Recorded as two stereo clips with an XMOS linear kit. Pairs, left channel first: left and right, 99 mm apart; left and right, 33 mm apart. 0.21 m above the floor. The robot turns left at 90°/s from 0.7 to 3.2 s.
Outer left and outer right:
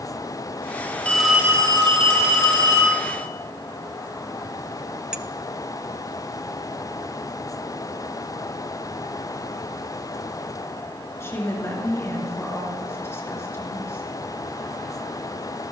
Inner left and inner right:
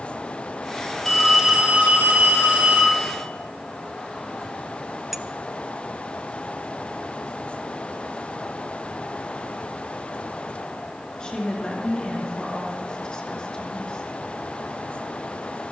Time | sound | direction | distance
1.1 | a phone ringing | 15° left | 4 m
5.1 | a clink | 5° right (ahead or behind) | 0.5 m
11.2 | a woman speaking | 25° left (ahead or behind) | 3 m